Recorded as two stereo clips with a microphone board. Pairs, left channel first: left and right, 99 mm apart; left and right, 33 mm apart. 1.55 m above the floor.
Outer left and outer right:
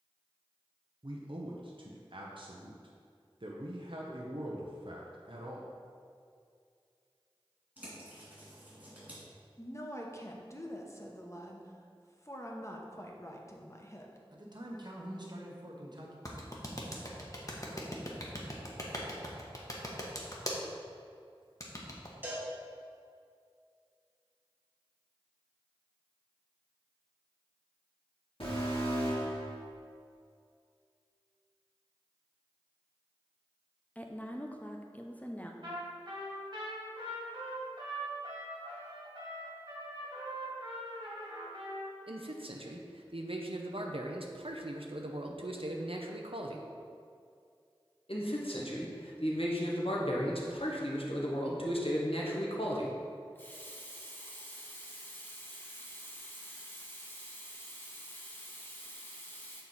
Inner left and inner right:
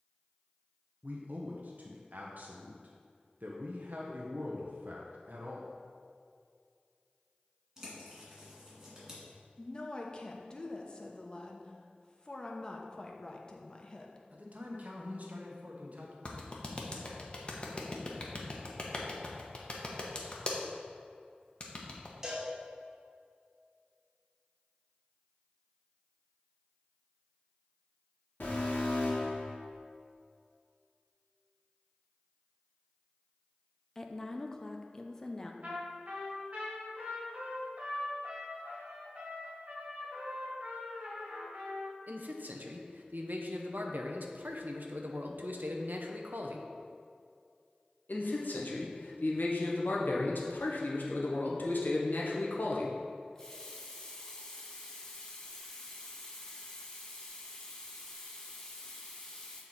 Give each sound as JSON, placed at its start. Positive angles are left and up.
{"t": 1.0, "sound": "a man speaking", "side_deg": -60, "distance_m": 0.7}
{"t": 7.8, "sound": "a bird", "side_deg": -15, "distance_m": 2.5}
{"t": 9.6, "sound": "a woman speaking", "side_deg": 30, "distance_m": 0.8}
{"t": 14.3, "sound": "a man speaking", "side_deg": -50, "distance_m": 1.1}
{"t": 16.2, "sound": "a clap", "side_deg": 35, "distance_m": 0.9}
{"t": 22.2, "sound": "a cowbell", "side_deg": -20, "distance_m": 1.4}
{"t": 28.4, "sound": "an alarm", "side_deg": 70, "distance_m": 2.5}
{"t": 34.0, "sound": "a woman speaking", "side_deg": 15, "distance_m": 0.5}
{"t": 35.6, "sound": "a trumpet", "side_deg": -50, "distance_m": 1.9}
{"t": 42.1, "sound": "a man speaking", "side_deg": -70, "distance_m": 0.6}
{"t": 48.1, "sound": "a man speaking", "side_deg": 75, "distance_m": 1.1}
{"t": 53.4, "sound": "a running tap", "side_deg": 20, "distance_m": 1.0}